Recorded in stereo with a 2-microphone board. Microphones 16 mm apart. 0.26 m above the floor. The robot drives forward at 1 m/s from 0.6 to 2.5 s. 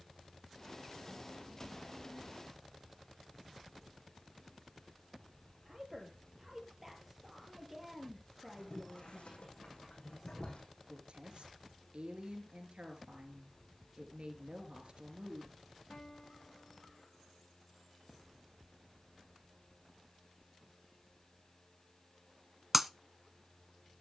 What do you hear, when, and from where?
5.7 s a woman speaking: 10° right (ahead or behind), 5 m
8.6 s boiling: 85° left, 6.5 m
10.9 s a woman speaking: 75° right (ahead or behind), 4.5 m
15.9 s a guitar: 70° left (ahead or behind), 3 m
22.7 s breaking glass: 10° right (ahead or behind), 0.6 m